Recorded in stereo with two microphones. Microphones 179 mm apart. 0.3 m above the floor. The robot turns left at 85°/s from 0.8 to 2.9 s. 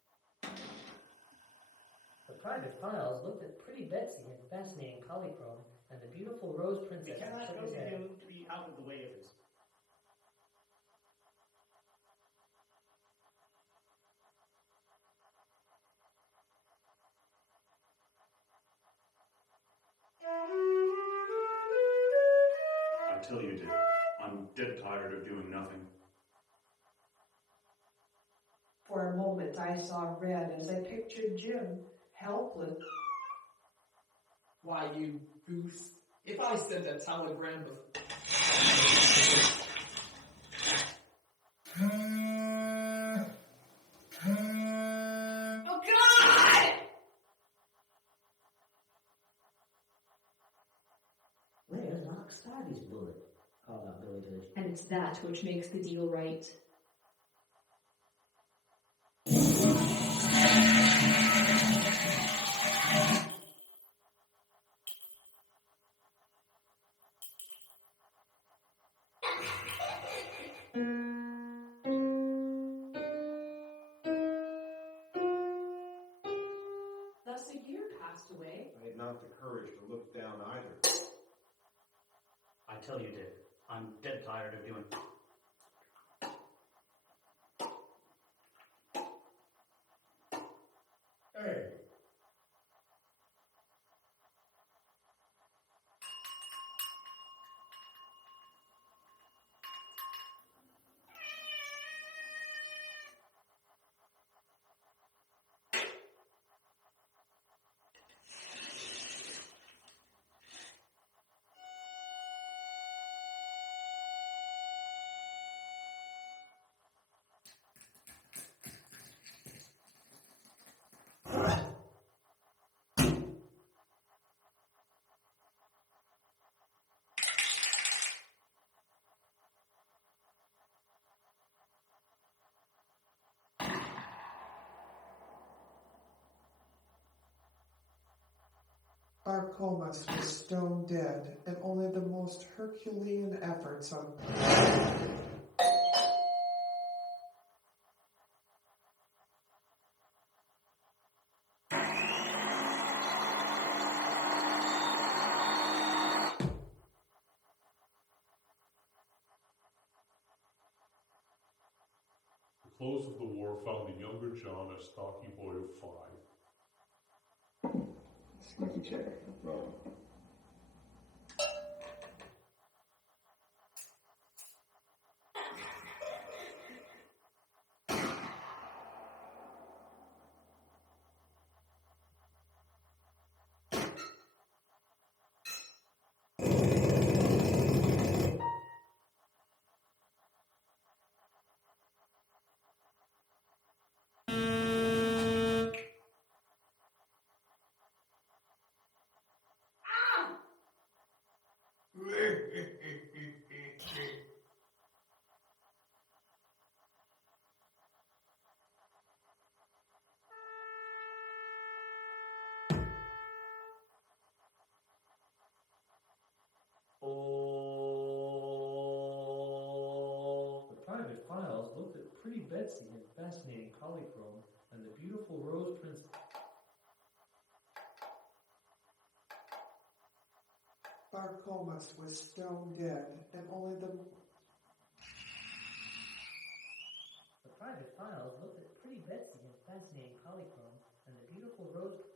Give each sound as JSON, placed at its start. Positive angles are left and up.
{"t": 0.4, "sound": "a cupboard door", "side_deg": -40, "distance_m": 0.9}
{"t": 2.3, "sound": "a man speaking", "azimuth_deg": 65, "distance_m": 1.5}
{"t": 7.0, "sound": "a man speaking", "side_deg": -15, "distance_m": 1.1}
{"t": 20.2, "sound": "a flute", "side_deg": 55, "distance_m": 2.0}
{"t": 23.1, "sound": "a man speaking", "side_deg": 50, "distance_m": 1.7}
{"t": 28.9, "sound": "a woman speaking", "side_deg": 5, "distance_m": 1.7}
{"t": 32.8, "sound": "a cat meowing", "side_deg": 35, "distance_m": 0.8}
{"t": 34.6, "sound": "a woman speaking", "side_deg": 50, "distance_m": 1.5}
{"t": 37.9, "sound": "tearing paper", "side_deg": -80, "distance_m": 0.6}
{"t": 41.6, "sound": "a phone buzzing", "side_deg": 20, "distance_m": 1.4}
{"t": 45.6, "sound": "a shout", "side_deg": 40, "distance_m": 1.9}
{"t": 51.7, "sound": "a man speaking", "side_deg": 40, "distance_m": 1.8}
{"t": 54.5, "sound": "a woman speaking", "side_deg": 55, "distance_m": 1.8}
{"t": 59.3, "sound": "a toilet flushing", "side_deg": 30, "distance_m": 0.5}
{"t": 63.3, "sound": "a clink", "side_deg": 10, "distance_m": 0.6}
{"t": 69.2, "sound": "laughter", "side_deg": 35, "distance_m": 1.4}
{"t": 70.7, "sound": "a piano", "side_deg": -35, "distance_m": 1.3}
{"t": 77.2, "sound": "a woman speaking", "side_deg": 30, "distance_m": 2.0}
{"t": 78.7, "sound": "a man speaking", "side_deg": 20, "distance_m": 1.8}
{"t": 80.8, "sound": "breaking glass", "side_deg": 20, "distance_m": 0.8}
{"t": 82.7, "sound": "a man speaking", "side_deg": 10, "distance_m": 1.5}
{"t": 84.9, "sound": "a pop", "side_deg": 45, "distance_m": 1.1}
{"t": 91.3, "sound": "a man speaking", "side_deg": 5, "distance_m": 1.7}
{"t": 96.0, "sound": "a doorbell", "side_deg": -10, "distance_m": 1.8}
{"t": 100.4, "sound": "a cat meowing", "side_deg": 5, "distance_m": 0.7}
{"t": 105.7, "sound": "a clap", "side_deg": 55, "distance_m": 1.6}
{"t": 107.9, "sound": "tearing paper", "side_deg": 60, "distance_m": 0.9}
{"t": 111.5, "sound": "a violin", "side_deg": 45, "distance_m": 1.3}
{"t": 117.5, "sound": "crushing", "side_deg": 65, "distance_m": 1.1}
{"t": 121.2, "sound": "a zipper", "side_deg": -20, "distance_m": 0.9}
{"t": 123.0, "sound": "a thud", "side_deg": -20, "distance_m": 0.7}
{"t": 127.2, "sound": "a rattle", "side_deg": 45, "distance_m": 0.7}
{"t": 133.6, "sound": "a gunshot", "side_deg": 5, "distance_m": 0.6}
{"t": 139.2, "sound": "a woman speaking", "side_deg": -20, "distance_m": 1.0}
{"t": 144.2, "sound": "a whoosh", "side_deg": 25, "distance_m": 1.2}
{"t": 145.6, "sound": "a doorbell", "side_deg": -5, "distance_m": 1.5}
{"t": 151.7, "sound": "a blender", "side_deg": -80, "distance_m": 0.7}
{"t": 156.4, "sound": "a thud", "side_deg": 0, "distance_m": 1.0}
{"t": 162.6, "sound": "a man speaking", "side_deg": -5, "distance_m": 1.1}
{"t": 167.6, "sound": "a squeak", "side_deg": 75, "distance_m": 1.6}
{"t": 171.4, "sound": "a bell", "side_deg": 25, "distance_m": 1.0}
{"t": 173.8, "sound": "a camera shutter", "side_deg": 50, "distance_m": 2.0}
{"t": 175.3, "sound": "laughter", "side_deg": -25, "distance_m": 1.5}
{"t": 177.9, "sound": "a gunshot", "side_deg": 45, "distance_m": 1.3}
{"t": 184.0, "sound": "a clink", "side_deg": 65, "distance_m": 1.9}
{"t": 186.4, "sound": "a drill", "side_deg": 5, "distance_m": 1.0}
{"t": 188.4, "sound": "a piano", "side_deg": 5, "distance_m": 1.9}
{"t": 194.3, "sound": "a phone buzzing", "side_deg": 0, "distance_m": 0.8}
{"t": 195.7, "sound": "a finger snap", "side_deg": -10, "distance_m": 1.5}
{"t": 199.8, "sound": "a shout", "side_deg": -15, "distance_m": 1.2}
{"t": 201.9, "sound": "laughter", "side_deg": 55, "distance_m": 2.0}
{"t": 203.8, "sound": "whispering", "side_deg": -20, "distance_m": 1.2}
{"t": 210.3, "sound": "a trumpet", "side_deg": 20, "distance_m": 0.6}
{"t": 212.7, "sound": "a thud", "side_deg": -30, "distance_m": 0.7}
{"t": 217.0, "sound": "singing", "side_deg": -15, "distance_m": 1.5}
{"t": 220.7, "sound": "a man speaking", "side_deg": 25, "distance_m": 1.2}
{"t": 226.1, "sound": "an alarm clock", "side_deg": 0, "distance_m": 1.3}
{"t": 231.1, "sound": "a woman speaking", "side_deg": 40, "distance_m": 1.1}
{"t": 234.1, "sound": "writing", "side_deg": 70, "distance_m": 1.1}
{"t": 237.4, "sound": "a man speaking", "side_deg": 10, "distance_m": 1.4}